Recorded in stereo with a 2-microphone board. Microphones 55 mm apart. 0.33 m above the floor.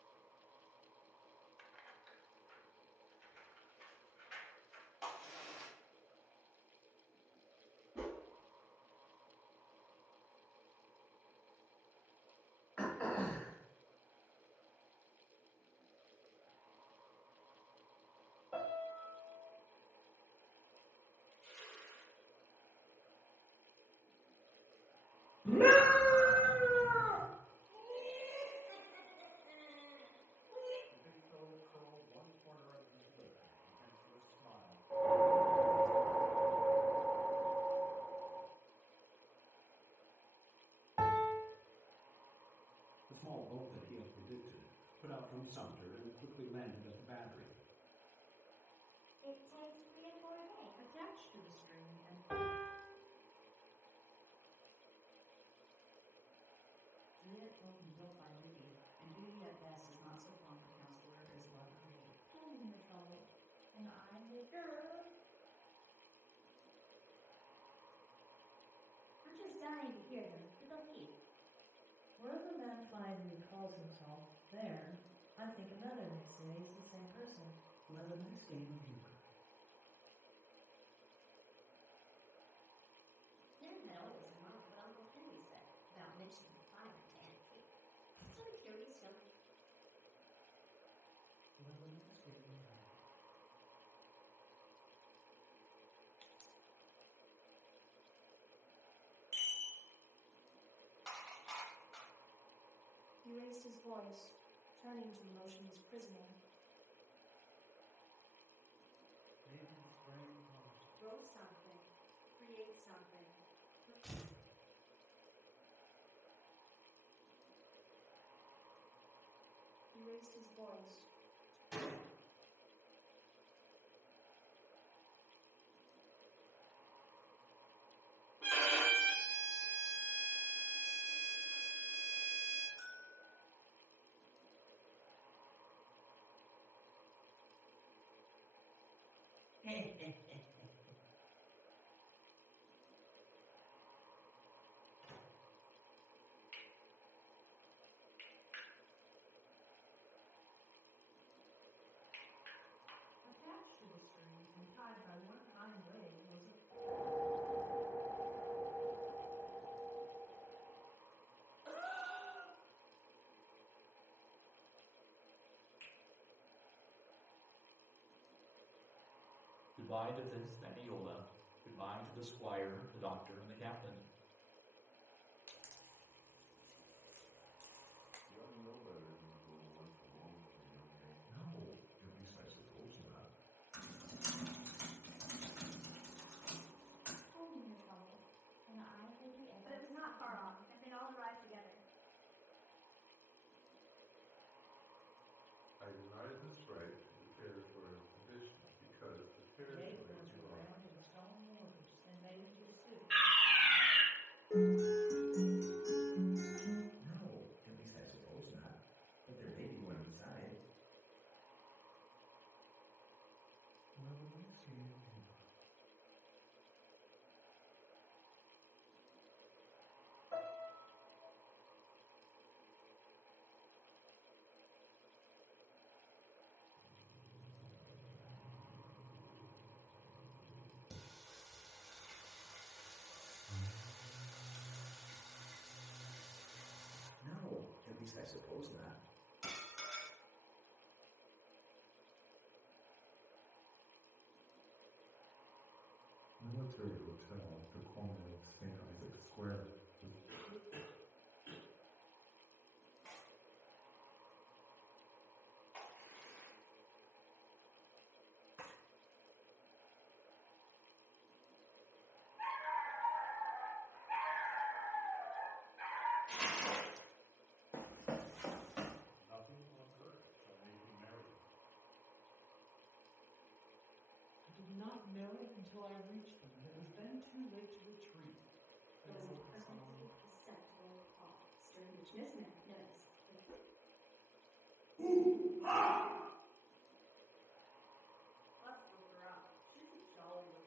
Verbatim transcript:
The small boat that he had predicted put out from Sumter and quickly landed at the battery. It takes three and four a day, attached to the string, and... Juliet Bolton built by Ricky, and duty at best is not so fun for counselor as love and hate. I'm in the trouble, and I'm the girl. I'm just dying to hear them, but they'll keep. Wherever Matt Lively calls himself there, I think another may say it's the same person. Well, the next game of euchre. Pinhead always remarked what Uncle Henry said about mentioning the fire fancy. It's sort of curious, don't you? Well, the next game of euchre. He raised his voice, turning to the motionless prisoner. Wrote something, create something. He raised his voice. Attached to the string and tied by one hind leg was a... Goodbye to Vince Maniola. Goodbye to the squire, the doctor, and the captain. Young Nova isn't going to work for long for young man. No, at least I suppose not. I'm in your trouble, and I will be able. But it was not far off, and they all arrived together. I denied this right to the territorial commission because the territory belongs to the stone wars and made it to the suit. No, at least I suppose not. But there may be one inside. Well, let's see. At least I suppose not. Military hotel at the corner of Saint Isaac Square. I did not know it until I reached them, and it was then too late to retreat. There was a perfectly perceptible pause, during which Miss Smith noticed that... Ooh! Ah! Let's look her up. She's a jolly looking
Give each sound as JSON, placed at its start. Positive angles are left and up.
{"t": 1.6, "sound": "keys jangling", "side_deg": -5, "distance_m": 0.6}
{"t": 5.0, "sound": "a crack", "side_deg": 0, "distance_m": 1.6}
{"t": 8.0, "sound": "a whoosh", "side_deg": -10, "distance_m": 1.3}
{"t": 12.8, "sound": "throat clearing", "side_deg": 25, "distance_m": 0.6}
{"t": 18.5, "sound": "a piano", "side_deg": -15, "distance_m": 1.5}
{"t": 21.3, "sound": "crushing", "side_deg": 15, "distance_m": 1.8}
{"t": 25.4, "sound": "a scream", "side_deg": 25, "distance_m": 0.9}
{"t": 27.7, "sound": "laughter", "side_deg": -15, "distance_m": 0.9}
{"t": 30.9, "sound": "a man speaking", "side_deg": 15, "distance_m": 1.0}
{"t": 34.9, "sound": "a whoosh", "side_deg": 5, "distance_m": 0.7}
{"t": 41.0, "sound": "a piano", "side_deg": -75, "distance_m": 0.5}
{"t": 43.1, "sound": "a man speaking", "side_deg": -25, "distance_m": 1.8}
{"t": 49.2, "sound": "a woman speaking", "side_deg": 45, "distance_m": 1.6}
{"t": 50.8, "sound": "a woman speaking", "side_deg": 5, "distance_m": 1.9}
{"t": 52.3, "sound": "a piano", "side_deg": -10, "distance_m": 1.0}
{"t": 57.2, "sound": "a woman speaking", "side_deg": -5, "distance_m": 1.9}
{"t": 62.2, "sound": "a woman speaking", "side_deg": -20, "distance_m": 1.3}
{"t": 64.5, "sound": "a child speaking", "side_deg": 25, "distance_m": 1.6}
{"t": 69.2, "sound": "a woman speaking", "side_deg": -5, "distance_m": 1.9}
{"t": 72.2, "sound": "a woman speaking", "side_deg": -35, "distance_m": 1.1}
{"t": 77.9, "sound": "a man speaking", "side_deg": 15, "distance_m": 1.2}
{"t": 83.6, "sound": "a woman speaking", "side_deg": 10, "distance_m": 1.4}
{"t": 88.2, "sound": "tearing paper", "side_deg": 40, "distance_m": 0.6}
{"t": 91.6, "sound": "a man speaking", "side_deg": -20, "distance_m": 0.9}
{"t": 96.2, "sound": "a pop", "side_deg": 15, "distance_m": 0.6}
{"t": 99.3, "sound": "a chime", "side_deg": 55, "distance_m": 1.0}
{"t": 101.1, "sound": "dishes clattering", "side_deg": 10, "distance_m": 0.9}
{"t": 103.2, "sound": "a woman speaking", "side_deg": 5, "distance_m": 1.2}
{"t": 109.5, "sound": "a man speaking", "side_deg": -20, "distance_m": 0.9}
{"t": 111.0, "sound": "a woman speaking", "side_deg": 20, "distance_m": 1.3}
{"t": 114.0, "sound": "tearing paper", "side_deg": 5, "distance_m": 0.5}
{"t": 119.9, "sound": "a woman speaking", "side_deg": -10, "distance_m": 0.8}
{"t": 121.7, "sound": "a door slam", "side_deg": -5, "distance_m": 1.1}
{"t": 128.4, "sound": "a violin", "side_deg": 25, "distance_m": 0.9}
{"t": 132.8, "sound": "a bell", "side_deg": -65, "distance_m": 0.5}
{"t": 139.6, "sound": "laughter", "side_deg": -20, "distance_m": 1.5}
{"t": 145.0, "sound": "a microwave", "side_deg": 25, "distance_m": 2.0}
{"t": 146.5, "sound": "cutlery clinking", "side_deg": 25, "distance_m": 0.9}
{"t": 153.2, "sound": "a woman speaking", "side_deg": 50, "distance_m": 1.9}
{"t": 156.7, "sound": "a whoosh", "side_deg": 75, "distance_m": 1.2}
{"t": 161.7, "sound": "a gasp", "side_deg": -15, "distance_m": 0.6}
{"t": 165.8, "sound": "a finger snap", "side_deg": 50, "distance_m": 1.9}
{"t": 169.8, "sound": "a man speaking", "side_deg": -5, "distance_m": 0.8}
{"t": 175.5, "sound": "a pop", "side_deg": -35, "distance_m": 0.6}
{"t": 178.3, "sound": "a man speaking", "side_deg": 10, "distance_m": 1.1}
{"t": 181.2, "sound": "a man speaking", "side_deg": -20, "distance_m": 1.4}
{"t": 183.7, "sound": "typing on a keyboard", "side_deg": -5, "distance_m": 1.9}
{"t": 187.2, "sound": "a woman speaking", "side_deg": 10, "distance_m": 1.0}
{"t": 189.7, "sound": "a woman speaking", "side_deg": -30, "distance_m": 0.9}
{"t": 195.8, "sound": "a man speaking", "side_deg": 35, "distance_m": 1.2}
{"t": 199.7, "sound": "a woman speaking", "side_deg": -20, "distance_m": 0.9}
{"t": 203.1, "sound": "a fire alarm", "side_deg": 0, "distance_m": 2.0}
{"t": 204.5, "sound": "a guitar", "side_deg": 80, "distance_m": 1.1}
{"t": 207.0, "sound": "a man speaking", "side_deg": 25, "distance_m": 1.4}
{"t": 213.9, "sound": "a man speaking", "side_deg": 45, "distance_m": 1.9}
{"t": 220.3, "sound": "a piano", "side_deg": 80, "distance_m": 1.2}
{"t": 226.8, "sound": "breathing", "side_deg": -25, "distance_m": 0.5}
{"t": 230.9, "sound": "singing", "side_deg": 0, "distance_m": 0.7}
{"t": 237.2, "sound": "a man speaking", "side_deg": -10, "distance_m": 0.9}
{"t": 239.4, "sound": "dishes clattering", "side_deg": 0, "distance_m": 1.2}
{"t": 246.4, "sound": "a man speaking", "side_deg": 40, "distance_m": 1.6}
{"t": 250.3, "sound": "a cough", "side_deg": 40, "distance_m": 1.9}
{"t": 253.0, "sound": "tearing paper", "side_deg": 15, "distance_m": 1.6}
{"t": 255.7, "sound": "a crack", "side_deg": 25, "distance_m": 1.1}
{"t": 258.6, "sound": "a drawer", "side_deg": -40, "distance_m": 1.6}
{"t": 262.4, "sound": "a dog barking", "side_deg": 0, "distance_m": 1.4}
{"t": 266.3, "sound": "crumpling", "side_deg": 15, "distance_m": 0.7}
{"t": 267.7, "sound": "running footsteps", "side_deg": 45, "distance_m": 0.6}
{"t": 269.1, "sound": "a man speaking", "side_deg": 40, "distance_m": 1.3}
{"t": 274.4, "sound": "a woman speaking", "side_deg": 10, "distance_m": 1.4}
{"t": 279.1, "sound": "a woman speaking", "side_deg": -5, "distance_m": 1.0}
{"t": 283.5, "sound": "a whoosh", "side_deg": 25, "distance_m": 0.8}
{"t": 285.0, "sound": "a shout", "side_deg": 10, "distance_m": 1.8}
{"t": 288.6, "sound": "a woman speaking", "side_deg": 30, "distance_m": 1.5}